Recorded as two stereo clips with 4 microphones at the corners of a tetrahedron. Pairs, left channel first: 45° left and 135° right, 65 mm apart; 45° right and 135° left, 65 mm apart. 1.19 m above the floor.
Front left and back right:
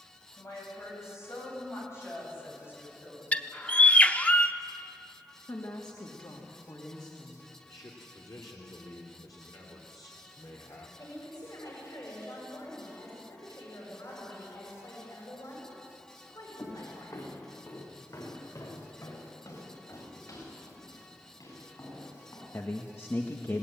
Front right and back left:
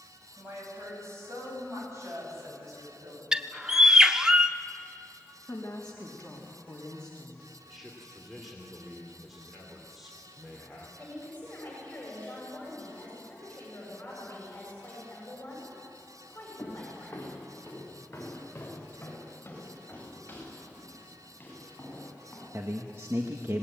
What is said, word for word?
whom I have heard so much of, said Mister Phillips. The mask is dropped for an instant. Ship's position to leave Missus Everts, mayhap. Can you consider my period in John Gordon as a figure of robbery as like number one? Quite clever. Heavy, snaky cable.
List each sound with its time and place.
0.4 s a woman speaking: 85° left, 8.5 m; by 3.2 s 105° left, 9 m
3.3 s a bird: 70° left, 0.7 m
5.5 s a woman speaking: 25° left, 3 m
7.7 s a man speaking: 50° left, 2.5 m
11.0 s a woman speaking: 20° left, 7 m
16.6 s footsteps: 20° left, 4 m; by 22.4 s 15° left, 11.5 m
22.5 s a man speaking: 90° left, 1.5 m